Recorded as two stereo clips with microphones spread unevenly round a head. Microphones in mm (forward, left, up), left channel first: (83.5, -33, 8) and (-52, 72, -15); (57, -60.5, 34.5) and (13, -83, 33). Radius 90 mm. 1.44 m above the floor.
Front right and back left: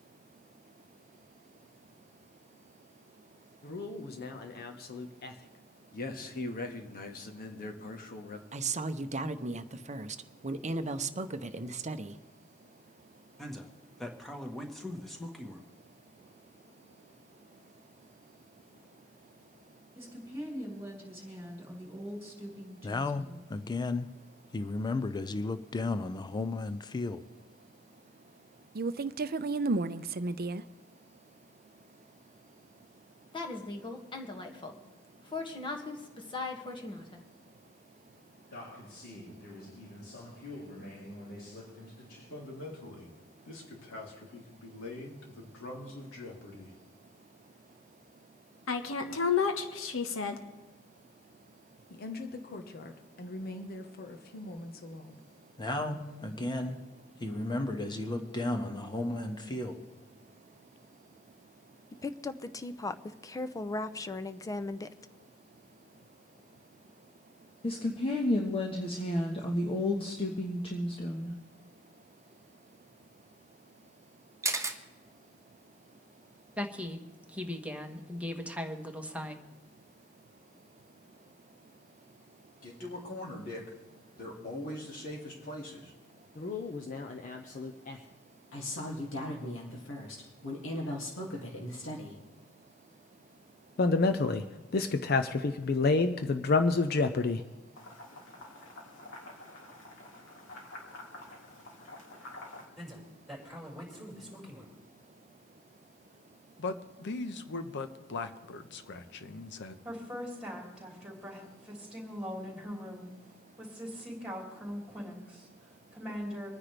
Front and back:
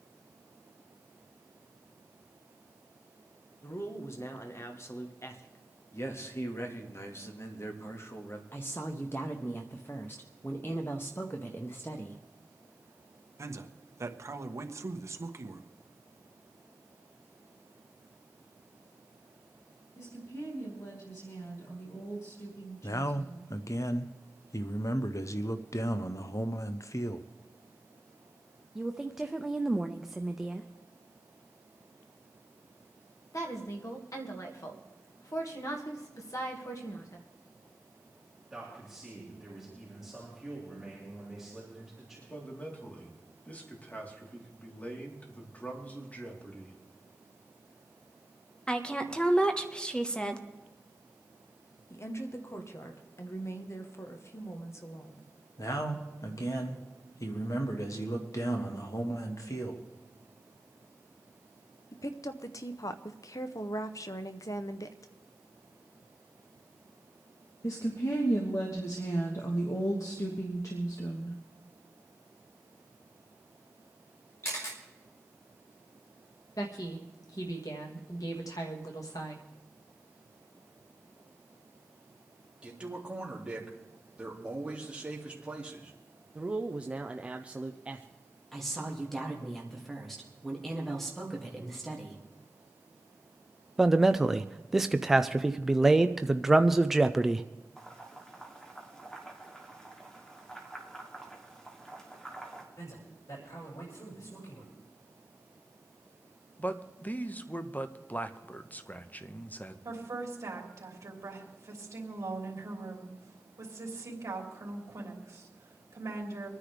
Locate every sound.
3.6 s a man speaking: 5° right, 1.3 m
5.9 s a man speaking: 5° right, 1.7 m
8.5 s a woman speaking: 90° left, 0.7 m
13.4 s a man speaking: 125° right, 1.2 m
19.9 s a woman speaking: 65° left, 5 m
22.8 s a man speaking: 30° left, 0.6 m
28.8 s a woman speaking: 120° left, 0.5 m
33.3 s a woman speaking: 25° left, 2 m
38.5 s a man speaking: 65° right, 5.5 m
42.3 s a man speaking: 30° right, 3.5 m
48.7 s a woman speaking: 45° right, 1.4 m
51.9 s a woman speaking: 5° right, 1.2 m
55.6 s a man speaking: 25° left, 1.6 m
61.9 s a woman speaking: 30° left, 0.7 m
67.6 s a woman speaking: 20° left, 1.3 m
74.4 s a camera shutter: 65° left, 1.2 m
76.6 s a woman speaking: 60° left, 1.3 m
82.6 s a man speaking: 85° right, 2.5 m
86.3 s a man speaking: 90° right, 0.8 m
88.5 s a woman speaking: 60° right, 2.5 m
93.8 s a man speaking: 70° right, 0.6 m
97.8 s boiling: 50° right, 2.5 m
102.8 s a man speaking: 50° left, 5.5 m
106.6 s a man speaking: 30° right, 1.0 m
109.8 s a woman speaking: 130° right, 3 m